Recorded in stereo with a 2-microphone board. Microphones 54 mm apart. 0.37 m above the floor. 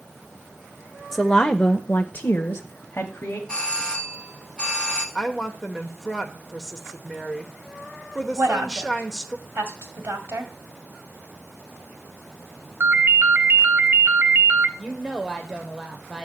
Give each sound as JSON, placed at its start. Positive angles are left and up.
{"t": 1.1, "sound": "a woman speaking", "side_deg": 5, "distance_m": 1.0}
{"t": 3.5, "sound": "a doorbell", "side_deg": 15, "distance_m": 2.0}
{"t": 5.2, "sound": "a woman speaking", "side_deg": 5, "distance_m": 1.0}
{"t": 8.4, "sound": "a woman speaking", "side_deg": -50, "distance_m": 2.0}
{"t": 12.8, "sound": "a ringtone", "side_deg": -55, "distance_m": 1.2}
{"t": 14.8, "sound": "a woman speaking", "side_deg": -5, "distance_m": 1.6}